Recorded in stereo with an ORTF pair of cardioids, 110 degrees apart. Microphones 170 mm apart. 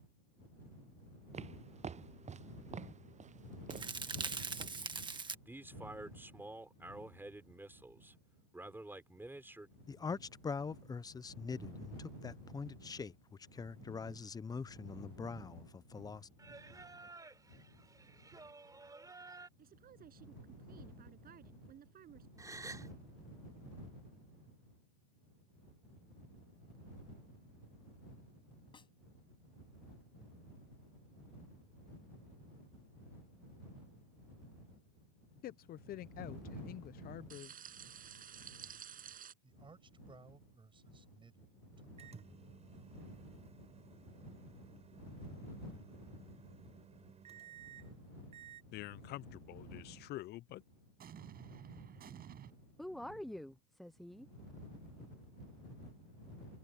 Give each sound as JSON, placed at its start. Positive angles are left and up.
{"t": 1.3, "sound": "footsteps", "azimuth_deg": -40}
{"t": 3.7, "sound": "a crack", "azimuth_deg": -25}
{"t": 5.5, "sound": "a man speaking", "azimuth_deg": -10}
{"t": 9.9, "sound": "a man speaking", "azimuth_deg": 20}
{"t": 16.4, "sound": "singing", "azimuth_deg": -20}
{"t": 19.6, "sound": "a woman speaking", "azimuth_deg": -55}
{"t": 22.4, "sound": "a gasp", "azimuth_deg": -20}
{"t": 28.7, "sound": "a snare drum", "azimuth_deg": 30}
{"t": 35.4, "sound": "a woman speaking", "azimuth_deg": 60}
{"t": 37.3, "sound": "frying", "azimuth_deg": -50}
{"t": 39.4, "sound": "a man speaking", "azimuth_deg": -30}
{"t": 42.0, "sound": "a microwave", "azimuth_deg": -35}
{"t": 48.7, "sound": "a man speaking", "azimuth_deg": 70}
{"t": 51.0, "sound": "an explosion", "azimuth_deg": -55}
{"t": 52.8, "sound": "a woman speaking", "azimuth_deg": 0}